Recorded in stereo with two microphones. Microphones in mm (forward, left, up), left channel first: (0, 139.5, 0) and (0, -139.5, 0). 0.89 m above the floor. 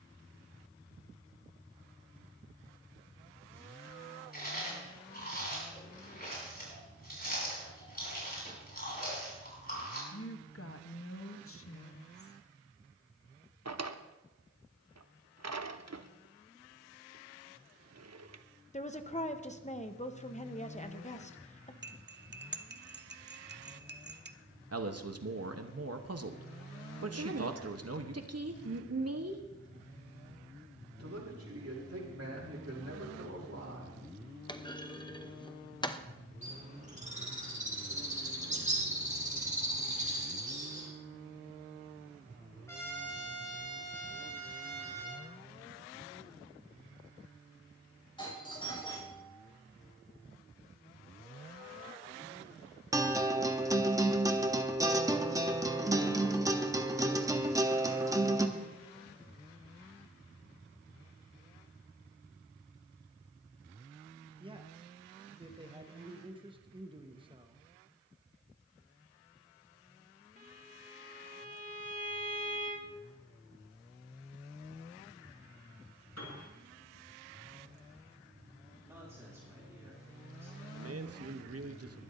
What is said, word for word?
You've got no chance. There was a cry of dismay, both from Henrietta and her guest. Alice was more and more puzzled, but she Danny, thought there was no use. To Keith? M- me? To look at you, you'd think, man, you could never tell a lie. If they had any interest in doing so. Nonsense, my dear. The man seemed really disappointed.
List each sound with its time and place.
4.3 s chewing: 35° left (ahead or behind), 5.5 m
10.1 s a woman speaking: 50° left (ahead or behind), 0.9 m
13.7 s a drawer: 65° right (ahead or behind), 0.7 m
18.7 s a woman speaking: 25° left (ahead or behind), 0.8 m
21.8 s cutlery clinking: 40° right (ahead or behind), 0.6 m
24.7 s a man speaking: 60° right (ahead or behind), 1.0 m
27.1 s a woman speaking: 60° right (ahead or behind), 1.2 m
31.0 s a man speaking: 60° right (ahead or behind), 3.5 m
34.5 s a clunk: 15° left (ahead or behind), 0.7 m
36.4 s a bird: 25° right (ahead or behind), 3 m
42.7 s a trumpet: 10° left (ahead or behind), 6 m
48.2 s a doorbell: 15° left (ahead or behind), 5.5 m
52.9 s a guitar: 10° right (ahead or behind), 0.9 m
64.4 s a man speaking: 20° right (ahead or behind), 1.1 m
70.4 s a violin: 30° right (ahead or behind), 1.7 m
76.2 s a piano: 65° left (ahead or behind), 4.5 m
78.8 s a man speaking: 10° right (ahead or behind), 2.5 m
80.7 s a man speaking: 55° right (ahead or behind), 0.8 m